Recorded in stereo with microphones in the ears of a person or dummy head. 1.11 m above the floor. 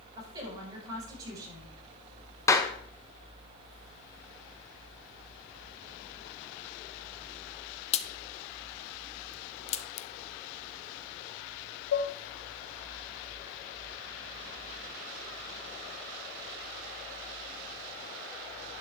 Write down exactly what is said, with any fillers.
A fiddle under Constitution.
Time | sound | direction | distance
0.1 | a woman speaking | 20° right (ahead or behind) | 5 m
2.5 | a clap | 15° left (ahead or behind) | 0.8 m
7.9 | a crack | 35° left (ahead or behind) | 0.7 m
11.9 | dishes clattering | 65° left (ahead or behind) | 0.8 m